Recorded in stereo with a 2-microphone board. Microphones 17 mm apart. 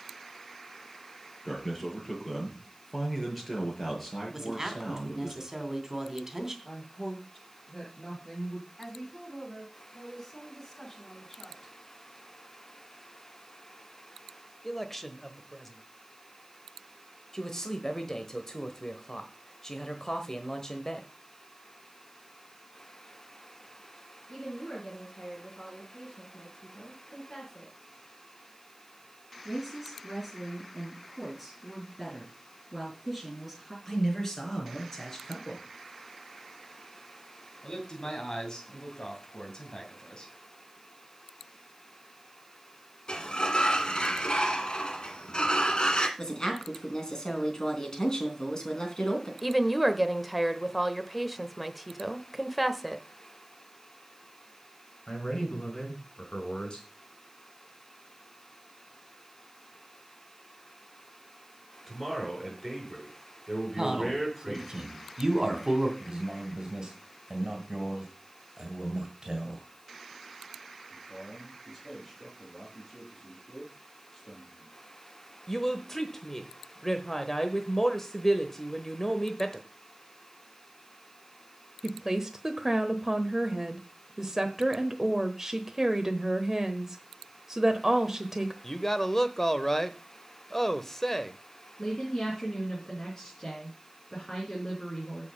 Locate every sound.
1.4 s a man speaking: 10° left (ahead or behind), 6 m
4.3 s a woman speaking: 25° right (ahead or behind), 2.5 m
6.7 s a woman speaking: 10° left (ahead or behind), 5 m
8.8 s a woman speaking: 25° left (ahead or behind), 3.5 m
14.6 s a man speaking: 10° left (ahead or behind), 1.3 m
17.3 s a man speaking: 30° left (ahead or behind), 1.3 m
24.3 s a woman speaking: 40° left (ahead or behind), 4 m
29.4 s a woman speaking: 10° right (ahead or behind), 6 m
33.9 s a man speaking: 25° left (ahead or behind), 5 m
37.6 s a man speaking: 40° left (ahead or behind), 3 m
43.1 s a sliding door: 70° left (ahead or behind), 1.8 m
46.2 s a woman speaking: 45° left (ahead or behind), 3.5 m
49.4 s a woman speaking: 5° right (ahead or behind), 1.0 m
55.1 s a man speaking: 60° left (ahead or behind), 4 m
61.9 s a man speaking: 15° right (ahead or behind), 6 m
63.8 s a man speaking: 40° right (ahead or behind), 2.5 m
66.0 s a man speaking: 45° right (ahead or behind), 2.5 m
70.9 s a man speaking: 5° left (ahead or behind), 6 m
75.5 s a woman speaking: 20° left (ahead or behind), 1.0 m
81.8 s a woman speaking: 25° right (ahead or behind), 0.9 m
88.6 s a man speaking: 15° left (ahead or behind), 0.8 m
91.8 s a woman speaking: 25° left (ahead or behind), 3.5 m